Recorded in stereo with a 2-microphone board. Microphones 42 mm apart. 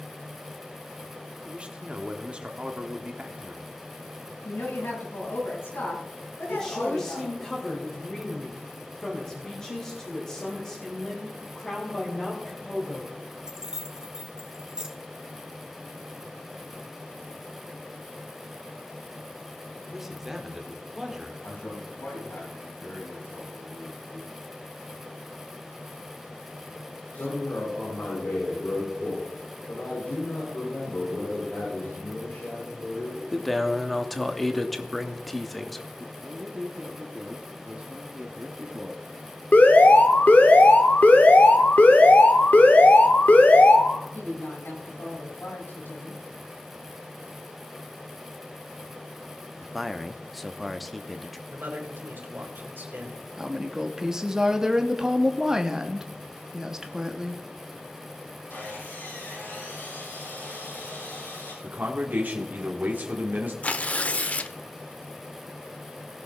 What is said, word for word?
I wish to know whether Mister Oliver would be back now. You know you have to pull over at Scott. The shore seemed covered with greenery, from its beaches to its summits inland, crowned by Mount Capogo. This examined it with pleasure. I felt quite happy, very comfortable. Somewhere on my way I rode forth, but I do not remember whether that was near Shadowbury. Sit down and I'll tell Ada to bring tea things. Firing, so far as he could determine. The mother continues to watch and spin. How many gold pieces are there in the palm of my hand? He asked quietly. The congregation either waits for the minister.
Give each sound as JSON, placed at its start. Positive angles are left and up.
{"t": 1.4, "sound": "a man speaking", "side_deg": -25, "distance_m": 1.1}
{"t": 4.5, "sound": "a woman speaking", "side_deg": 85, "distance_m": 5.0}
{"t": 6.5, "sound": "a woman speaking", "side_deg": 20, "distance_m": 3.0}
{"t": 13.5, "sound": "keys jangling", "side_deg": -15, "distance_m": 1.5}
{"t": 19.9, "sound": "a man speaking", "side_deg": -5, "distance_m": 2.0}
{"t": 21.4, "sound": "a man speaking", "side_deg": 70, "distance_m": 6.0}
{"t": 27.1, "sound": "a man speaking", "side_deg": 75, "distance_m": 6.0}
{"t": 33.3, "sound": "a man speaking", "side_deg": 5, "distance_m": 0.9}
{"t": 36.0, "sound": "a man speaking", "side_deg": -25, "distance_m": 1.0}
{"t": 39.5, "sound": "an alarm", "side_deg": 45, "distance_m": 1.1}
{"t": 44.1, "sound": "a woman speaking", "side_deg": 70, "distance_m": 6.0}
{"t": 49.6, "sound": "a man speaking", "side_deg": 0, "distance_m": 0.6}
{"t": 51.5, "sound": "a man speaking", "side_deg": -60, "distance_m": 3.5}
{"t": 53.4, "sound": "a woman speaking", "side_deg": -10, "distance_m": 0.9}
{"t": 58.5, "sound": "sawing", "side_deg": 85, "distance_m": 5.0}
{"t": 61.6, "sound": "a man speaking", "side_deg": -45, "distance_m": 1.6}
{"t": 63.6, "sound": "tearing paper", "side_deg": 35, "distance_m": 0.6}